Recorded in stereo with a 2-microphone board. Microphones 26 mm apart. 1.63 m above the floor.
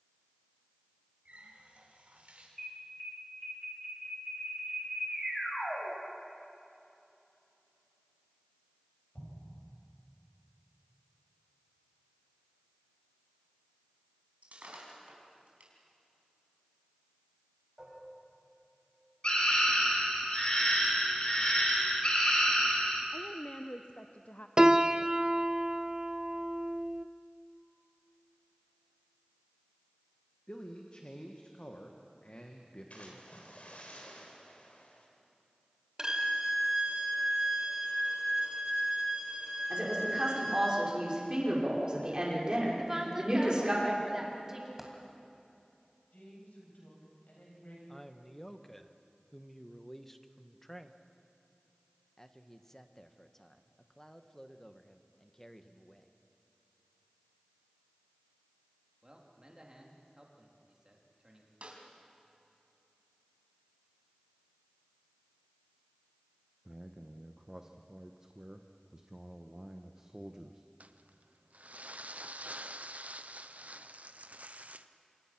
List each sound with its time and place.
1.2 s a running tap: 60° right (ahead or behind), 3.5 m
2.6 s an alarm: 5° right (ahead or behind), 7.5 m
9.2 s an explosion: 80° left, 6 m
14.4 s breaking glass: 55° right (ahead or behind), 5 m
17.8 s dishes clattering: 30° right (ahead or behind), 7 m
19.2 s a scream: 35° left (ahead or behind), 5 m
23.1 s a woman speaking: 60° left (ahead or behind), 0.8 m
24.6 s a piano: 25° right (ahead or behind), 0.7 m
30.5 s a man speaking: 45° left (ahead or behind), 1.7 m
32.9 s a splash: 60° left (ahead or behind), 4 m
36.0 s a violin: 30° right (ahead or behind), 2.5 m
39.7 s a woman speaking: 30° right (ahead or behind), 5.5 m
42.8 s a woman speaking: 20° right (ahead or behind), 4.5 m
44.8 s a dropped coin: 10° right (ahead or behind), 3 m
46.1 s a woman speaking: 90° left, 9 m
47.9 s a man speaking: 10° left (ahead or behind), 1.2 m
52.2 s a man speaking: 15° left (ahead or behind), 1.3 m
59.0 s a man speaking: 25° right (ahead or behind), 3.5 m
61.6 s a snare drum: 55° right (ahead or behind), 4 m
66.7 s a man speaking: 25° right (ahead or behind), 1.1 m
70.8 s crumpling: 65° right (ahead or behind), 0.8 m